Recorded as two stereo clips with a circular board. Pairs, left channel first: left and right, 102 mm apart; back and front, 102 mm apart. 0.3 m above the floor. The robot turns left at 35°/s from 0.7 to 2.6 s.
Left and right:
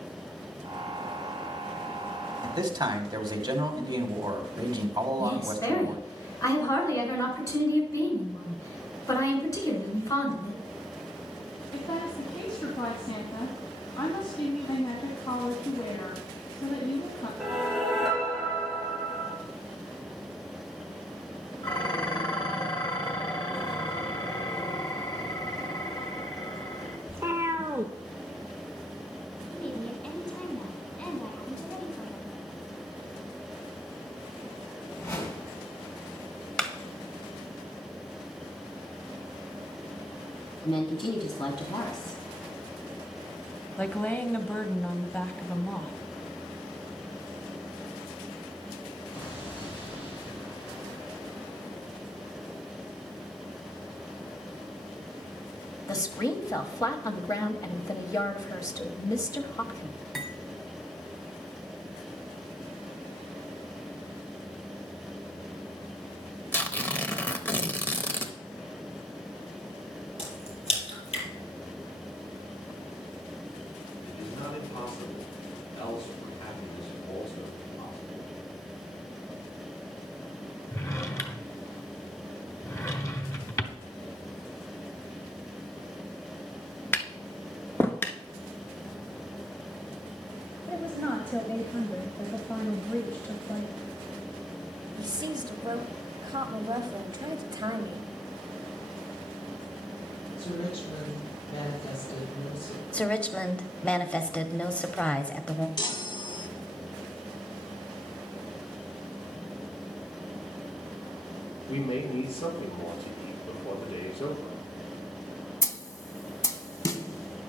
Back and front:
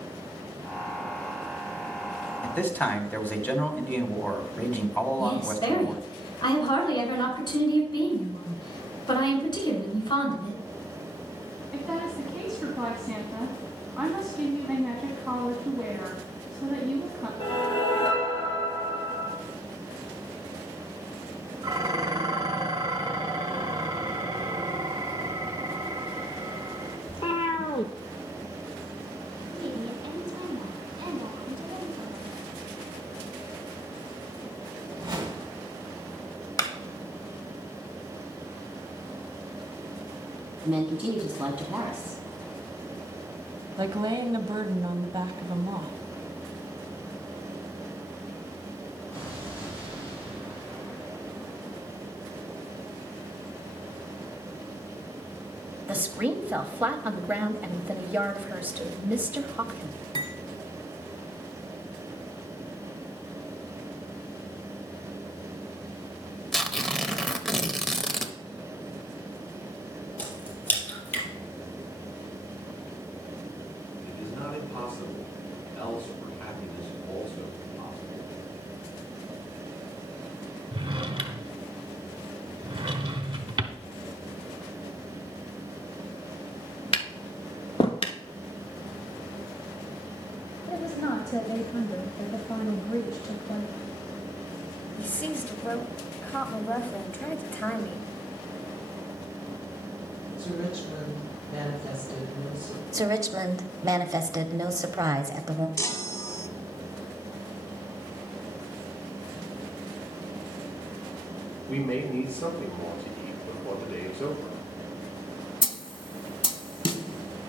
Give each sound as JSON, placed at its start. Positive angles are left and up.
{"t": 2.4, "sound": "a man speaking", "azimuth_deg": -110, "distance_m": 1.8}
{"t": 5.2, "sound": "a woman speaking", "azimuth_deg": 145, "distance_m": 4.5}
{"t": 11.7, "sound": "a woman speaking", "azimuth_deg": 85, "distance_m": 2.5}
{"t": 17.4, "sound": "a whoosh", "azimuth_deg": 180, "distance_m": 4.5}
{"t": 21.6, "sound": "dishes clattering", "azimuth_deg": 45, "distance_m": 1.9}
{"t": 27.1, "sound": "a cat meowing", "azimuth_deg": -155, "distance_m": 1.1}
{"t": 29.5, "sound": "a woman speaking", "azimuth_deg": 25, "distance_m": 1.7}
{"t": 35.0, "sound": "a whoosh", "azimuth_deg": 40, "distance_m": 2.0}
{"t": 36.6, "sound": "a clap", "azimuth_deg": 165, "distance_m": 1.3}
{"t": 40.6, "sound": "a woman speaking", "azimuth_deg": 70, "distance_m": 2.0}
{"t": 43.8, "sound": "a woman speaking", "azimuth_deg": 25, "distance_m": 1.5}
{"t": 49.1, "sound": "an explosion", "azimuth_deg": 125, "distance_m": 6.5}
{"t": 55.9, "sound": "a woman speaking", "azimuth_deg": 60, "distance_m": 1.2}
{"t": 60.1, "sound": "cutlery clinking", "azimuth_deg": 180, "distance_m": 1.1}
{"t": 66.5, "sound": "tearing paper", "azimuth_deg": 100, "distance_m": 0.9}
{"t": 70.2, "sound": "a crack", "azimuth_deg": 105, "distance_m": 3.5}
{"t": 74.0, "sound": "a man speaking", "azimuth_deg": 110, "distance_m": 6.5}
{"t": 80.7, "sound": "a drawer", "azimuth_deg": 30, "distance_m": 1.2}
{"t": 86.9, "sound": "tapping", "azimuth_deg": 160, "distance_m": 0.8}
{"t": 90.7, "sound": "a woman speaking", "azimuth_deg": 150, "distance_m": 1.4}
{"t": 95.0, "sound": "a woman speaking", "azimuth_deg": -115, "distance_m": 1.3}
{"t": 100.4, "sound": "a woman speaking", "azimuth_deg": 75, "distance_m": 5.5}
{"t": 102.9, "sound": "a woman speaking", "azimuth_deg": 20, "distance_m": 1.0}
{"t": 105.8, "sound": "a chime", "azimuth_deg": 125, "distance_m": 1.1}
{"t": 111.7, "sound": "a man speaking", "azimuth_deg": 110, "distance_m": 5.0}
{"t": 115.6, "sound": "a snare drum", "azimuth_deg": 145, "distance_m": 0.5}